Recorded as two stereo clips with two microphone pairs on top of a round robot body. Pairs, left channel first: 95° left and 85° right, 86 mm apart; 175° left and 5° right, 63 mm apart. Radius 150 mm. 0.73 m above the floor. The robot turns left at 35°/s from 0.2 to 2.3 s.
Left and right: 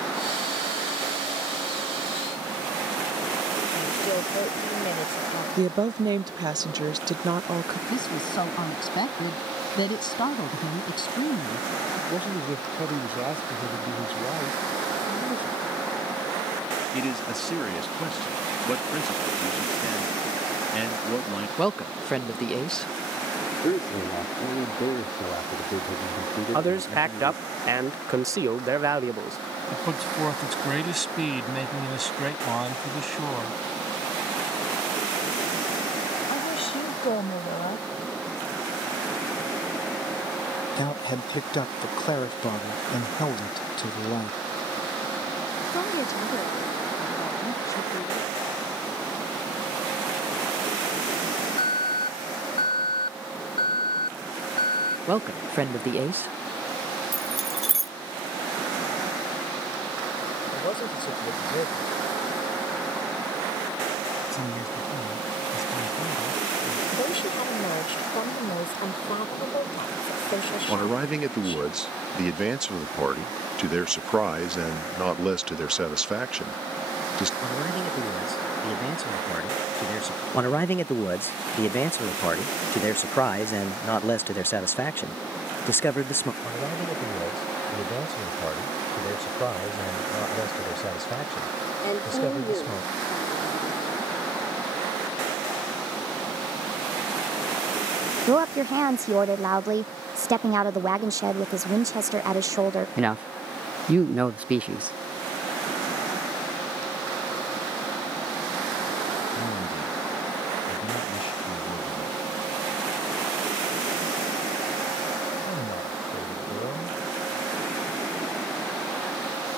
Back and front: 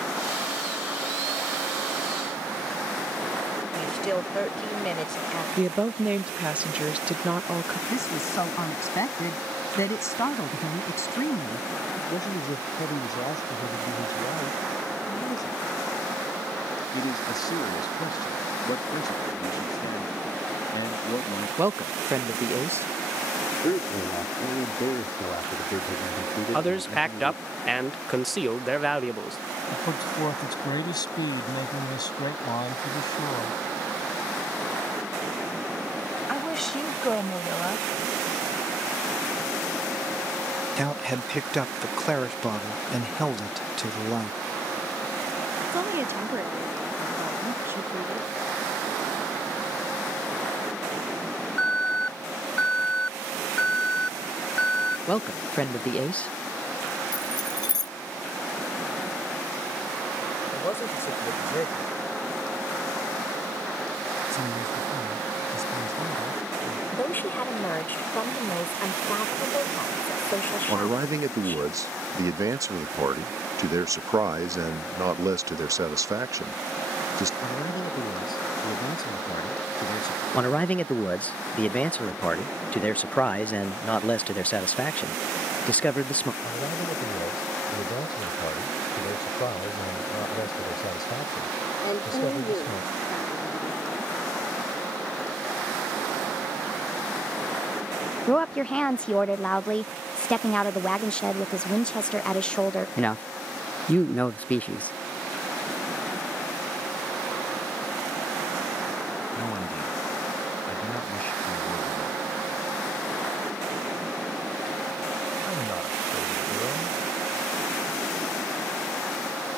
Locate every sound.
3.8 s a woman speaking: 100° left
5.6 s a woman speaking: 65° right
7.9 s a woman speaking: 130° left
12.0 s a man speaking: 160° right
16.9 s a man speaking: straight behind
21.6 s a woman speaking: 15° left
23.6 s a man speaking: 140° left
26.5 s a man speaking: 85° right
29.7 s a man speaking: 175° right
36.3 s a woman speaking: 95° left
40.8 s a man speaking: 85° left
45.7 s a woman speaking: 45° left
51.6 s an alarm: 105° left
55.1 s a woman speaking: 125° right
57.1 s keys jangling: 175° right
60.5 s a man speaking: 125° left
64.3 s a man speaking: 40° left
66.9 s a woman speaking: 115° left
70.7 s a man speaking: 5° right
77.4 s a man speaking: 175° right
80.3 s a man speaking: 135° left
86.4 s a man speaking: straight behind
91.8 s a woman speaking: 150° left
98.3 s a woman speaking: 110° right
103.0 s a man speaking: 135° right
109.3 s a man speaking: 110° left
115.5 s a man speaking: 70° left